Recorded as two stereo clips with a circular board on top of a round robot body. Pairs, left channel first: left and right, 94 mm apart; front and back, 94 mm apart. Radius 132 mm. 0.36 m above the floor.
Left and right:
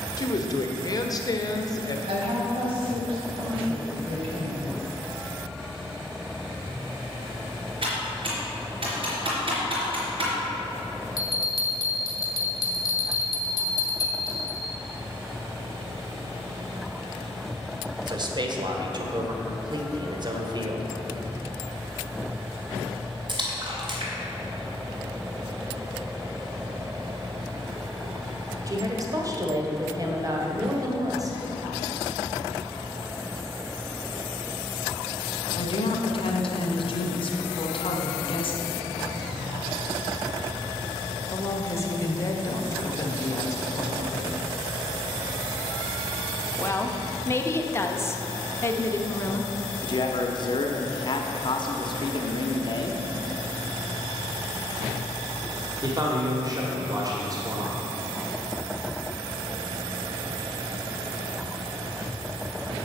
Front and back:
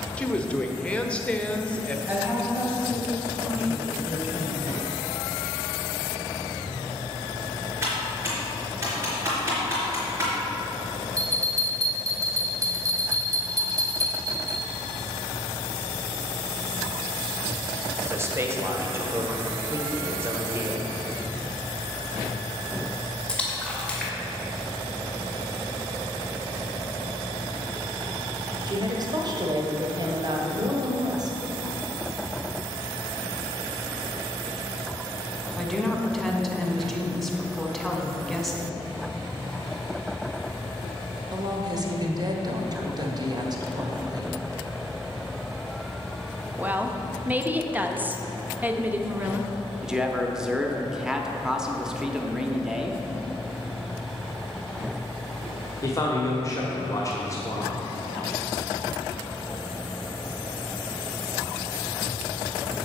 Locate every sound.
0.2 s a woman speaking: 70° left, 1.2 m
2.1 s a woman speaking: 110° right, 3.5 m
7.8 s typing on a keyboard: 115° right, 4 m
11.2 s a bell: 130° left, 2.5 m
18.1 s a man speaking: 120° right, 1.5 m
23.3 s a splash: 75° right, 2.5 m
28.7 s a woman speaking: 140° right, 1.7 m
35.6 s a woman speaking: 90° left, 1.7 m
41.3 s a woman speaking: 140° left, 1.7 m
46.6 s a woman speaking: 125° left, 1.0 m
49.8 s a man speaking: 95° left, 1.1 m
55.8 s a man speaking: 50° right, 1.8 m